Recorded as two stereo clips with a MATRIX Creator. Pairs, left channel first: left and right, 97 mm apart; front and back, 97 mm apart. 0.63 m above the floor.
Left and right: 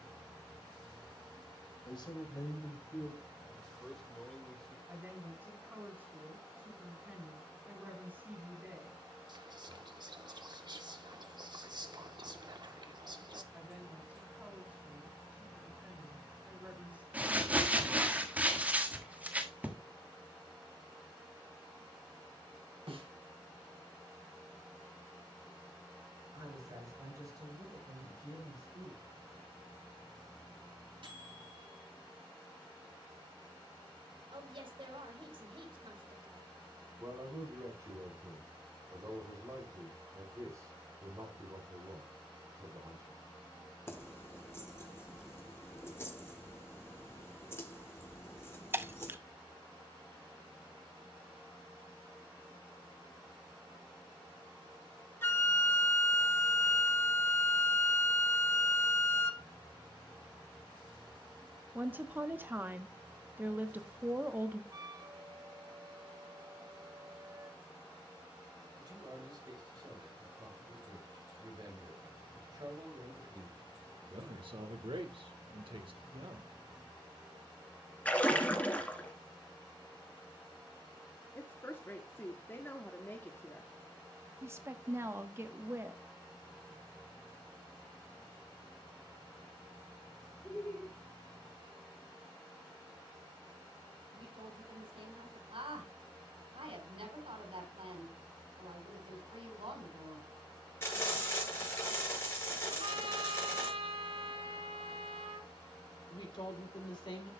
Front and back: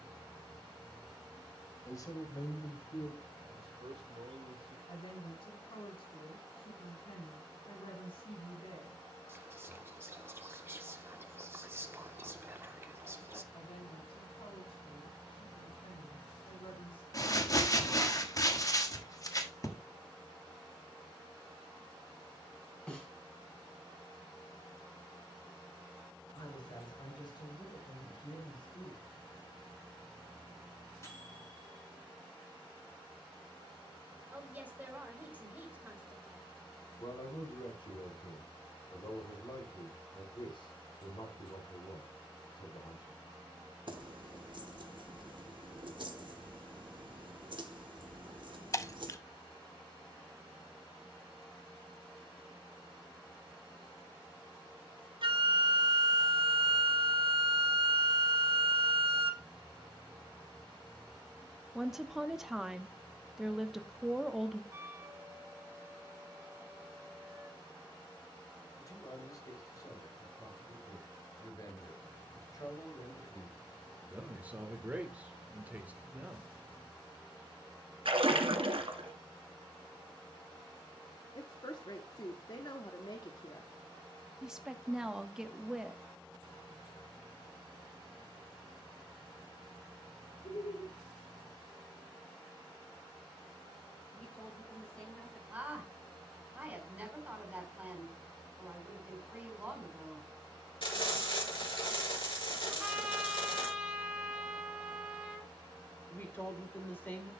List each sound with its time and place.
1.9 s a man speaking: 55° left, 2.5 m; by 3.2 s 15° left, 2.5 m
3.4 s a man speaking: 175° left, 1.9 m
4.9 s a woman speaking: 20° right, 4.5 m
9.3 s whispering: 120° right, 1.1 m
13.5 s a woman speaking: 15° right, 3.5 m
17.1 s crumpling: 25° right, 1.4 m
22.9 s a snare drum: 80° right, 6 m
26.3 s a woman speaking: 40° right, 8 m
31.0 s a microwave: 60° right, 7 m
34.3 s a woman speaking: 105° right, 3.5 m
37.0 s a man speaking: 35° right, 6 m
43.9 s keys jangling: 150° left, 1.3 m
48.7 s breaking glass: 35° right, 0.6 m
55.2 s a flute: 155° left, 1.1 m
61.8 s a woman speaking: 100° right, 0.9 m
64.7 s a flute: 125° right, 1.0 m
68.8 s a man speaking: 50° right, 3.5 m
74.1 s a man speaking: 105° right, 1.5 m
78.0 s a splash: 165° left, 1.8 m
81.3 s a woman speaking: 30° left, 1.1 m
84.4 s a woman speaking: 105° right, 1.0 m
90.4 s laughter: 5° left, 3 m
94.1 s a woman speaking: 80° right, 4.5 m
95.5 s a woman speaking: 105° right, 5 m
100.8 s frying: 25° left, 6 m
102.7 s a trumpet: 100° right, 5 m
106.1 s a woman speaking: 70° left, 2.5 m